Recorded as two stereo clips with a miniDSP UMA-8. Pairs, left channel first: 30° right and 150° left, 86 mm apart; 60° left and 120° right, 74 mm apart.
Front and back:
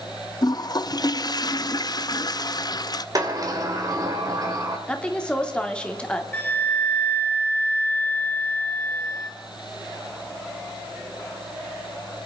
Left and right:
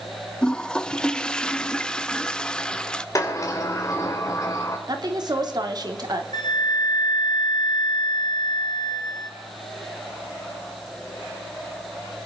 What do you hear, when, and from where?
0.4 s a toilet flushing: 15° right, 0.5 m
3.1 s a sliding door: 105° left, 2.5 m
4.9 s a woman speaking: 110° right, 1.9 m
6.3 s a flute: 40° left, 1.5 m